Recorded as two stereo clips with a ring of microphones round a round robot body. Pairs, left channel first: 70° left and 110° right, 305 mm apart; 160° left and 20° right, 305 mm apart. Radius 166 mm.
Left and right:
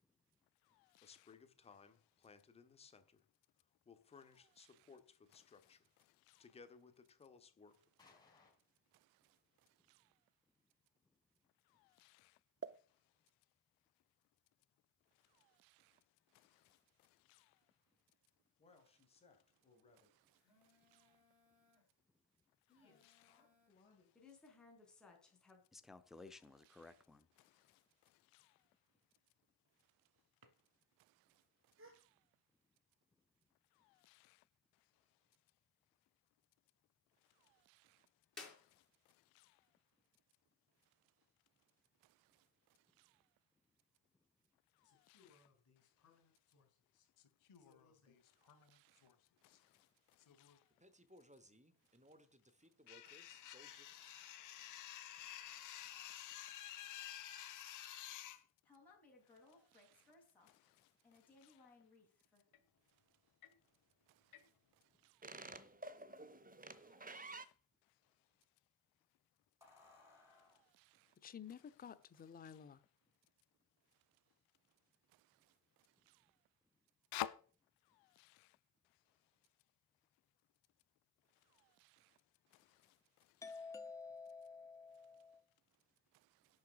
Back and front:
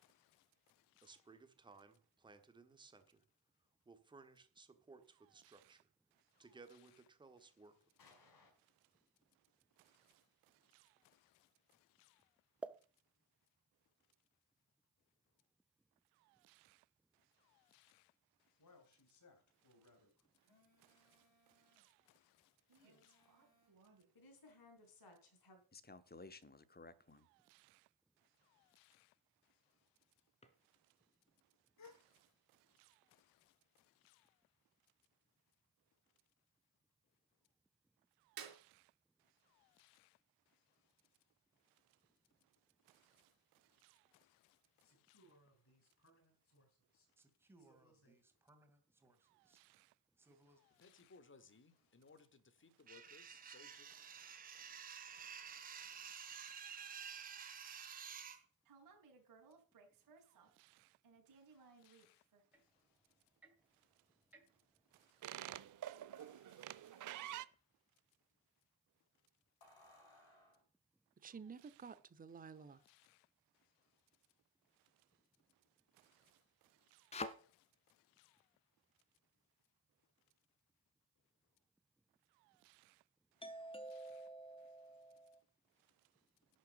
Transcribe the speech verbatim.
A sprig of thyme planted in the center will furnish supports for the structure, together with the trellis work. Well, she sat, or rather. If it is the hand of such as how his calculation was a correct one. Secure of these permanent sources. Secure of these permanent sources. The petty bourgeoisie, in order to defeat the workers, soldiers. Helma made a girdle of bricks for herself and a dandelion wreath for. But she never got to the lilac.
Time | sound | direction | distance
1.0 | a man speaking | 30° left | 1.5 m
8.0 | an explosion | 145° left | 4 m
12.6 | a pop | 105° right | 0.5 m
18.6 | a man speaking | 135° left | 3 m
20.3 | a phone buzzing | 160° left | 6.5 m
22.7 | a woman speaking | 5° right | 3 m
24.1 | a woman speaking | 155° left | 3.5 m
25.7 | a man speaking | 160° left | 0.9 m
30.4 | a drawer | 130° right | 1.3 m
31.8 | a gasp | 165° right | 1.7 m
38.4 | a clap | 20° right | 5 m
44.8 | a man speaking | 110° left | 6.5 m
47.2 | a man speaking | 60° left | 2.5 m
50.7 | a man speaking | 170° right | 1.2 m
52.9 | cutlery clinking | 40° left | 2 m
58.6 | a woman speaking | 20° right | 4 m
62.5 | ticking | 60° left | 2 m
65.2 | a squeak | 50° right | 0.7 m
67.5 | a squeak | 165° left | 6.5 m
71.2 | a woman speaking | 25° left | 0.9 m
77.1 | a thud | 85° left | 0.7 m
83.4 | a doorbell | 130° left | 1.2 m